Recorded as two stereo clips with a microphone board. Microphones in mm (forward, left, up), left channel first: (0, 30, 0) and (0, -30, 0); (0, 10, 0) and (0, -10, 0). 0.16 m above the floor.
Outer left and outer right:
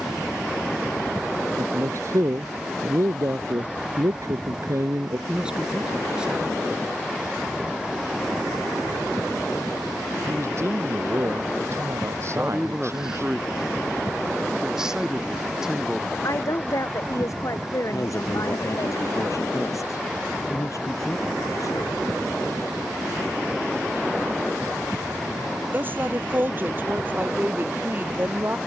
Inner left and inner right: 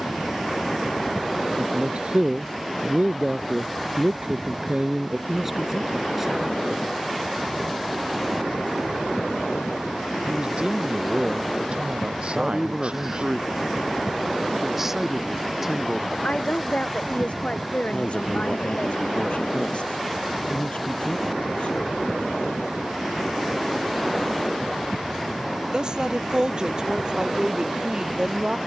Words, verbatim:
But next door, real darkness, Midget and Canyon at the Mystery Center. He's in the world, it's all about not even a freak. Excitedly tingled. I don't doubt that he is quite clear in his own mind today. Thus that effulgence worked by David Heed, then rocked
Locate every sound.
1.6 s a man speaking: 60° right (ahead or behind)
5.3 s a man speaking: 15° right (ahead or behind)
10.3 s a man speaking: 50° right (ahead or behind)
12.3 s a man speaking: 10° right (ahead or behind)
16.2 s a woman speaking: 60° left (ahead or behind)
17.9 s a man speaking: 60° left (ahead or behind)
20.5 s a man speaking: 65° left (ahead or behind)
25.7 s a woman speaking: 35° right (ahead or behind)